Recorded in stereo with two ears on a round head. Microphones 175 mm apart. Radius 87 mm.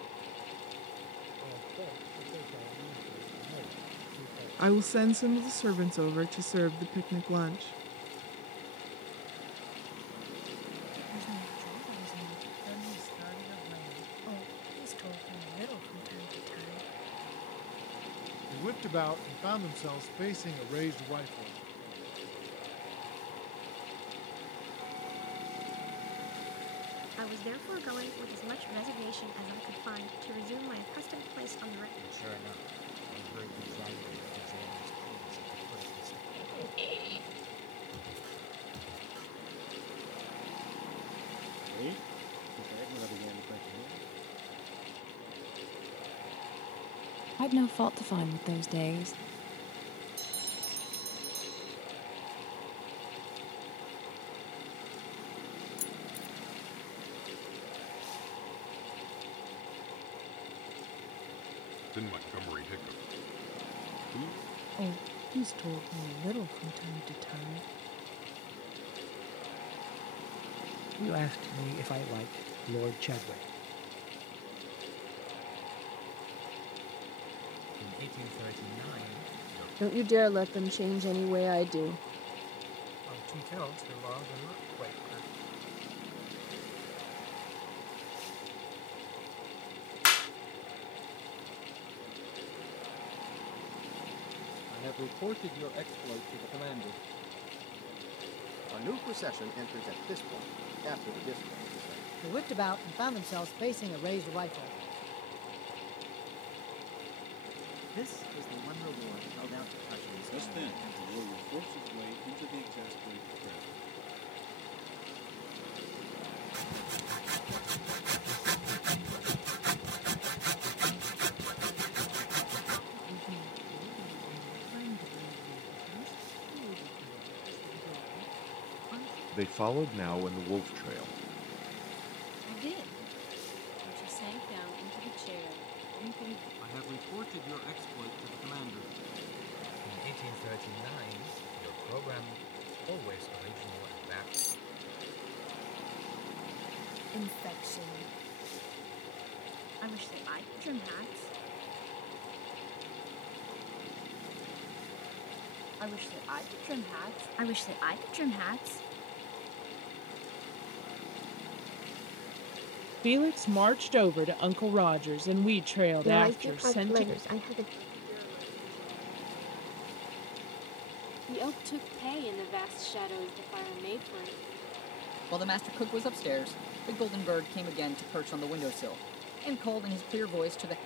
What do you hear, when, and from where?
1.4 s a man speaking: 45° right (ahead or behind)
4.6 s a woman speaking: 60° right (ahead or behind)
11.0 s a woman speaking: 80° right
12.7 s a woman speaking: 80° left
14.3 s a woman speaking: 65° left (ahead or behind)
18.5 s a man speaking: 45° left (ahead or behind)
24.8 s a flute: 30° right (ahead or behind)
27.2 s a woman speaking: 70° right (ahead or behind)
32.0 s a man speaking: 20° right (ahead or behind)
36.3 s a squeak: 25° left (ahead or behind)
37.9 s a man speaking: 90° right
41.7 s a man speaking: 70° right (ahead or behind)
47.4 s a woman speaking: 30° left (ahead or behind)
50.2 s a bell: 50° right (ahead or behind)
55.8 s keys jangling: 80° left
62.0 s a man speaking: 60° left (ahead or behind)
64.8 s a woman speaking: 20° right (ahead or behind)
71.0 s a man speaking: 50° left (ahead or behind)
77.8 s a man speaking: 70° right (ahead or behind)
79.8 s a woman speaking: 20° right (ahead or behind)
83.1 s a man speaking: 15° left (ahead or behind)
90.0 s a clap: 80° left
94.7 s a man speaking: 30° left (ahead or behind)
98.7 s a man speaking: 20° right (ahead or behind)
102.2 s a man speaking: 25° left (ahead or behind)
107.9 s a man speaking: 65° left (ahead or behind)
110.3 s a man speaking: 45° right (ahead or behind)
116.5 s sawing: 60° right (ahead or behind)
122.9 s a woman speaking: 85° right
129.3 s a man speaking: 5° right (ahead or behind)
132.5 s a woman speaking: 30° left (ahead or behind)
136.6 s a man speaking: 15° left (ahead or behind)
139.8 s a man speaking: 60° left (ahead or behind)
144.3 s cutlery clinking: 50° left (ahead or behind)
147.1 s a woman speaking: 15° left (ahead or behind)
149.8 s a woman speaking: 60° right (ahead or behind)
155.8 s a woman speaking: 10° right (ahead or behind)
157.4 s a woman speaking: 55° left (ahead or behind)
163.0 s a woman speaking: 35° right (ahead or behind)
166.0 s a woman speaking: 55° right (ahead or behind)
167.8 s a woman speaking: 85° right
171.3 s a woman speaking: 25° left (ahead or behind)
175.3 s a man speaking: 25° left (ahead or behind)